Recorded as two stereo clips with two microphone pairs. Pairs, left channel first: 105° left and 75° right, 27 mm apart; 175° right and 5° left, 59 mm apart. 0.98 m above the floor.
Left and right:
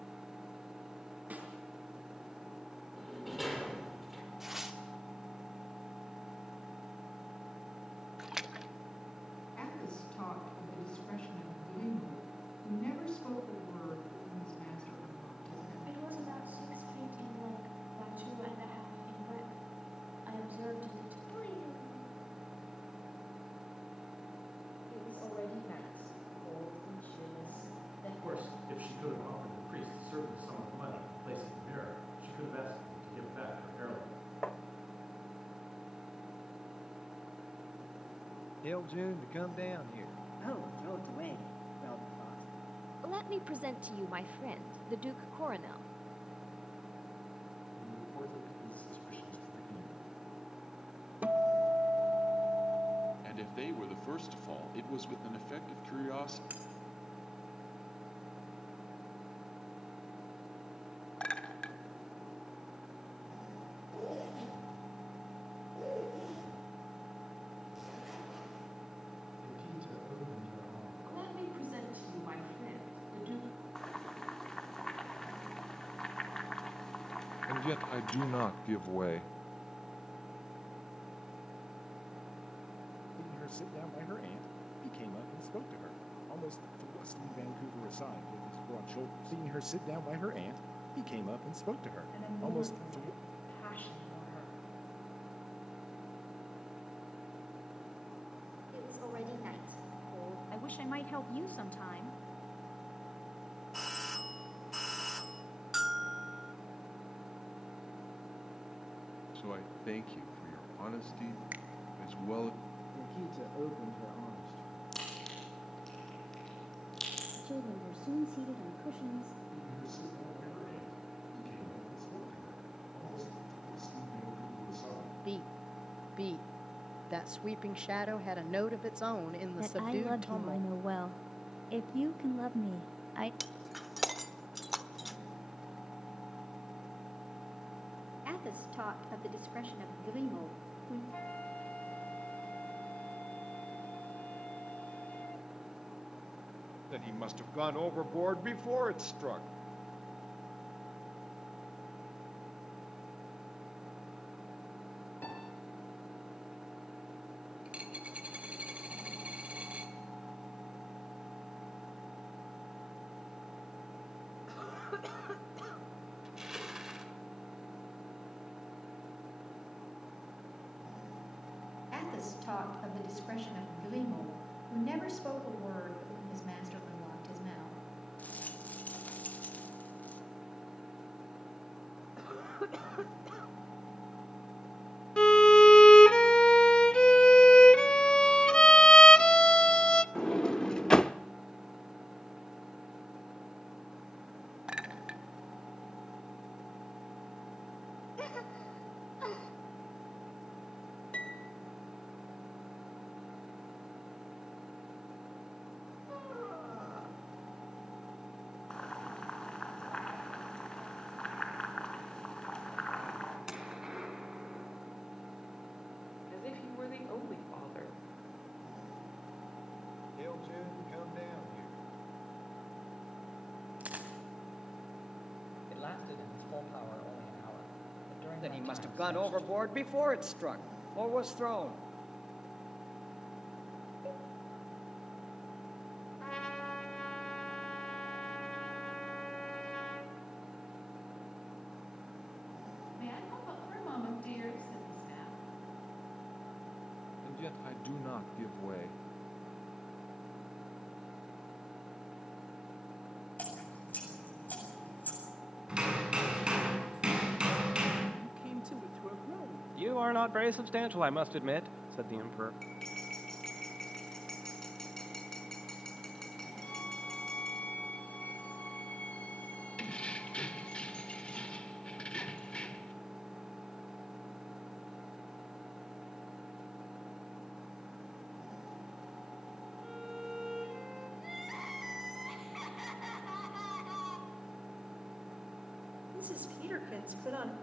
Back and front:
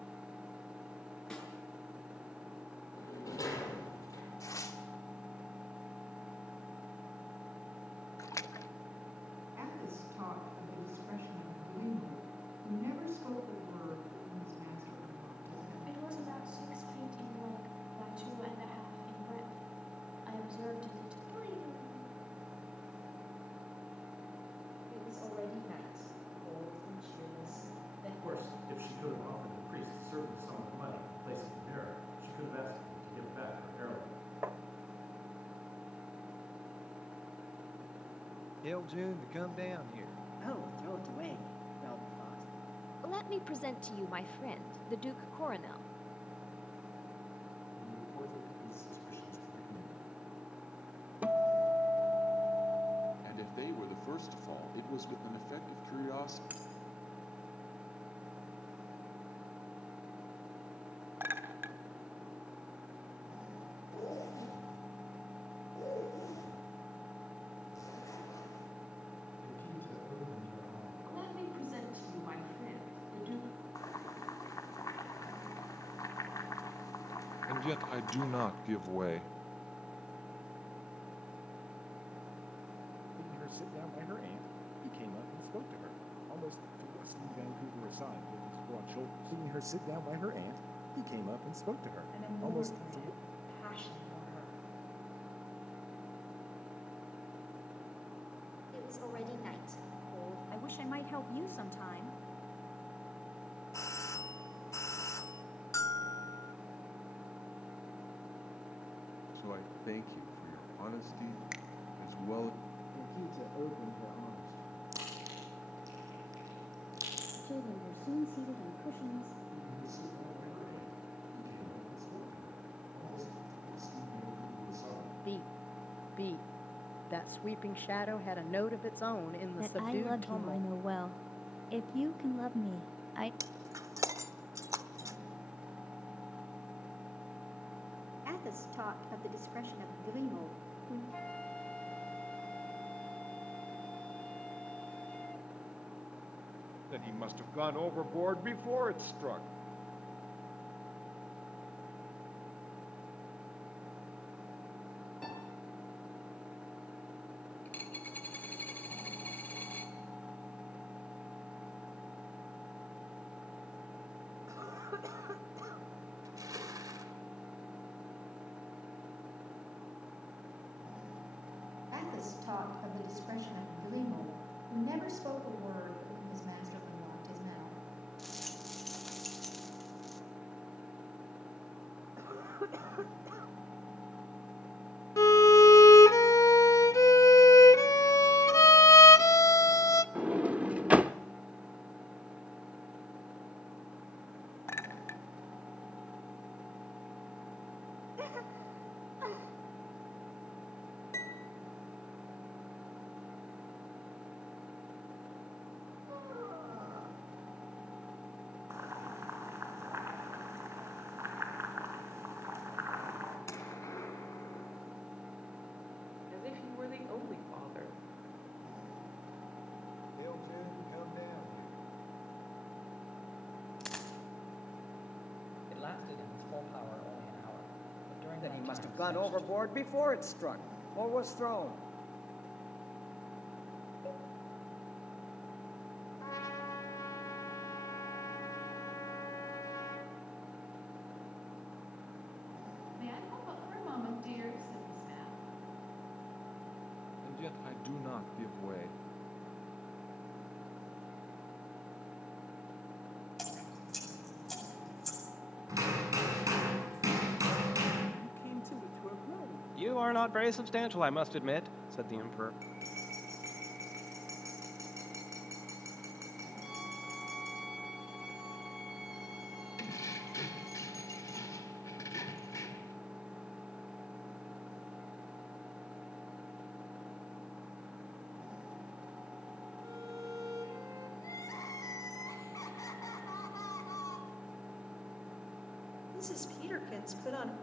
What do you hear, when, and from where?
1.3 s a snare drum: 95° right, 7.5 m
3.0 s a sliding door: 160° right, 5 m
4.4 s tearing paper: 150° right, 2.5 m
8.2 s a splash: 150° right, 0.8 m
9.6 s a woman speaking: 50° left, 8.5 m
15.9 s a woman speaking: 70° right, 8 m
21.3 s a child speaking: 65° left, 4.5 m
24.9 s a woman speaking: 80° left, 4 m
28.2 s a man speaking: 45° right, 9 m
34.4 s tapping: 45° left, 0.7 m
38.6 s a man speaking: 80° left, 0.6 m
40.4 s a man speaking: 115° left, 3 m
43.0 s a woman speaking: 105° right, 0.6 m
47.8 s a man speaking: 140° left, 6 m
51.2 s a guitar: 55° right, 0.8 m
53.2 s a man speaking: 175° left, 1.9 m
56.5 s cutlery clinking: 55° right, 3.5 m
61.2 s a clink: 55° left, 1.2 m
63.9 s a zipper: 155° right, 4 m
69.4 s a man speaking: 120° right, 7 m
71.0 s a woman speaking: 60° right, 10 m
73.8 s boiling: 175° left, 3.5 m
77.5 s a man speaking: 85° left, 0.6 m
83.2 s a man speaking: 65° left, 1.0 m
89.3 s a man speaking: straight ahead, 0.9 m
92.1 s a woman speaking: 110° left, 4.5 m
98.7 s a woman speaking: 100° right, 4 m
100.5 s a woman speaking: 130° left, 1.5 m
103.7 s a doorbell: 170° right, 1.1 m
105.7 s a bell: 150° right, 0.6 m
109.3 s a man speaking: 160° left, 1.3 m
111.5 s a finger snap: 70° right, 1.1 m
112.9 s a man speaking: 170° right, 1.8 m
114.9 s a crack: 30° left, 8 m
117.4 s a woman speaking: 125° right, 1.7 m
119.5 s a man speaking: 30° left, 8 m
125.2 s a woman speaking: 125° right, 0.5 m
129.6 s a woman speaking: 60° right, 0.5 m
133.4 s breaking glass: 15° left, 1.0 m
138.2 s a woman speaking: 40° right, 2 m
141.1 s a flute: 115° left, 1.2 m
146.9 s a woman speaking: 30° right, 1.0 m
155.2 s a piano: 100° left, 6.5 m
157.7 s a dropped coin: 115° right, 2 m
164.5 s a cough: 15° left, 1.6 m
166.2 s crushing: straight ahead, 2.5 m
171.9 s a woman speaking: 15° left, 6 m
178.2 s a rattle: 95° left, 1.2 m
182.2 s a cough: 5° right, 0.6 m
185.2 s a violin: 160° left, 0.5 m
190.2 s a sliding door: 55° left, 0.7 m
194.7 s a clink: 130° right, 0.6 m
198.2 s a gasp: 55° left, 1.9 m
201.1 s a piano: 150° left, 2 m
206.1 s a squeak: 5° right, 2.5 m
208.7 s boiling: 45° left, 4.5 m
213.5 s a gunshot: 145° right, 3.5 m
216.3 s a woman speaking: 70° left, 4 m
220.2 s a man speaking: 160° right, 3.5 m
223.8 s a dropped coin: 95° right, 3 m
225.7 s a man speaking: 120° left, 4.5 m
228.4 s a woman speaking: 140° right, 1.4 m
234.1 s a cowbell: 115° right, 3 m
236.2 s a trumpet: 170° left, 4 m
243.0 s a woman speaking: 70° left, 9.5 m
247.2 s a man speaking: 120° left, 0.8 m
253.4 s dripping: 100° left, 8 m
255.7 s hammering: 15° right, 8.5 m
258.2 s a man speaking: 125° right, 1.4 m
259.8 s a man speaking: 95° right, 0.6 m
262.6 s cutlery clinking: 35° left, 6 m
266.6 s a violin: 80° left, 3.5 m
269.8 s keys jangling: 155° left, 1.9 m
279.8 s a violin: 5° right, 4.5 m
281.2 s crying: 155° right, 4 m
286.1 s a woman speaking: 95° right, 3.5 m